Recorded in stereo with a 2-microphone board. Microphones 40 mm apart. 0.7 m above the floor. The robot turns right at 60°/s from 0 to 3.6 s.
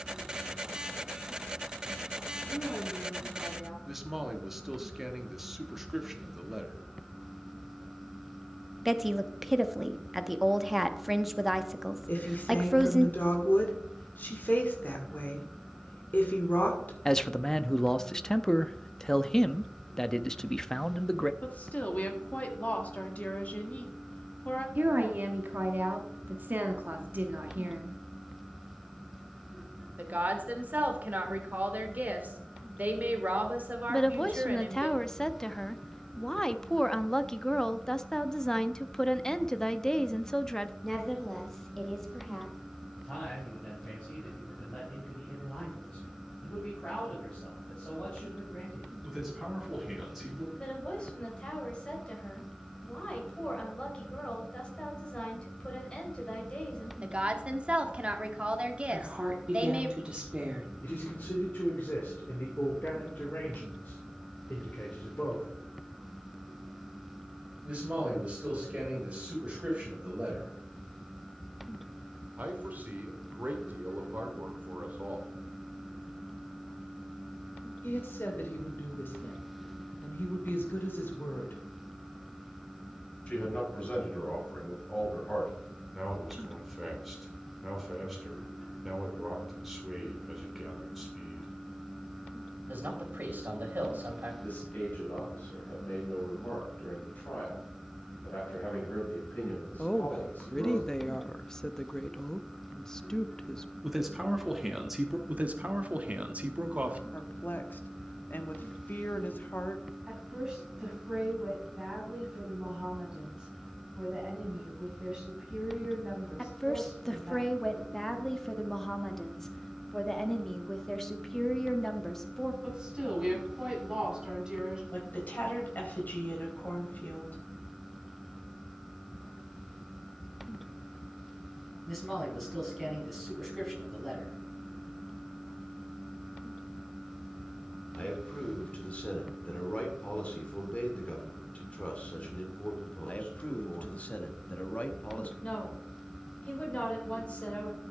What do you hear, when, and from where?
2.5 s a woman speaking: 110° left, 6.5 m; by 3.8 s straight behind, 6.5 m
3.9 s a man speaking: 5° right (ahead or behind), 1.3 m
8.8 s a woman speaking: 5° right (ahead or behind), 0.7 m
12.1 s a woman speaking: 50° left (ahead or behind), 1.9 m
17.1 s a man speaking: 15° left (ahead or behind), 0.5 m
21.4 s a woman speaking: 40° left (ahead or behind), 1.5 m
24.8 s a woman speaking: 50° right (ahead or behind), 1.1 m
30.0 s a woman speaking: 50° right (ahead or behind), 1.7 m
33.9 s a woman speaking: 15° left (ahead or behind), 0.6 m
40.8 s a woman speaking: 10° left (ahead or behind), 1.0 m
42.9 s a man speaking: 20° left (ahead or behind), 4.5 m
49.0 s a man speaking: centre (ahead or behind), 7 m
50.5 s a woman speaking: 25° left (ahead or behind), 4 m
57.0 s a woman speaking: 30° right (ahead or behind), 1.4 m
58.9 s a woman speaking: 25° right (ahead or behind), 1.5 m
60.8 s a man speaking: 45° left (ahead or behind), 2.5 m
67.6 s a man speaking: 15° right (ahead or behind), 3.5 m
72.4 s a man speaking: 45° right (ahead or behind), 1.9 m
77.8 s a woman speaking: 60° left (ahead or behind), 2.5 m
83.3 s a man speaking: 30° left (ahead or behind), 5.5 m
85.9 s a man speaking: centre (ahead or behind), 2.5 m
92.7 s a man speaking: 55° right (ahead or behind), 3.5 m
94.4 s a man speaking: 50° left (ahead or behind), 4 m
99.8 s a woman speaking: 15° left (ahead or behind), 0.5 m
103.8 s a man speaking: 10° right (ahead or behind), 1.2 m
105.3 s a man speaking: 40° right (ahead or behind), 1.2 m
107.1 s a woman speaking: 50° left (ahead or behind), 1.1 m
110.1 s a woman speaking: 15° right (ahead or behind), 5.5 m
116.4 s a woman speaking: 5° left (ahead or behind), 1.4 m
122.6 s a woman speaking: 15° right (ahead or behind), 5.5 m
124.9 s a woman speaking: 45° left (ahead or behind), 3.5 m
131.9 s a man speaking: 5° left (ahead or behind), 5 m
137.9 s a man speaking: 35° left (ahead or behind), 2.5 m
143.1 s a man speaking: 35° left (ahead or behind), 1.3 m
145.4 s a woman speaking: 35° left (ahead or behind), 3 m